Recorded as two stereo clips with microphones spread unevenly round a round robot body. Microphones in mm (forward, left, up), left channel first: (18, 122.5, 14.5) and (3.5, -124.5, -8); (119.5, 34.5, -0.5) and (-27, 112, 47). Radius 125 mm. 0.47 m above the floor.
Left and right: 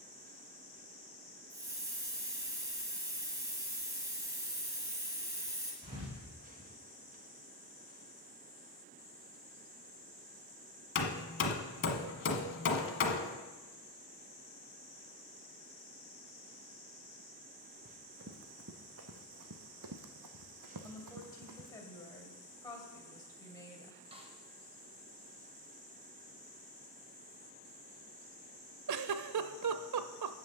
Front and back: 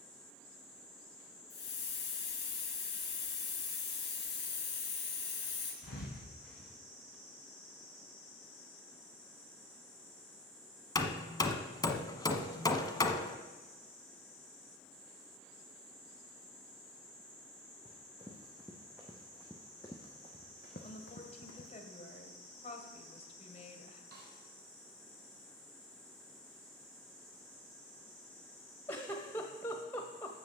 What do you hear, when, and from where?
1.5 s a hiss: 15° right, 3 m
5.8 s a thud: 30° right, 4.5 m
10.9 s hammering: 45° left, 1.4 m
17.9 s running footsteps: 145° right, 1.9 m; by 21.7 s 65° right, 1.5 m
20.8 s a woman speaking: 10° left, 2.5 m
24.1 s a snare drum: 160° right, 1.8 m
28.9 s a giggle: 105° right, 0.7 m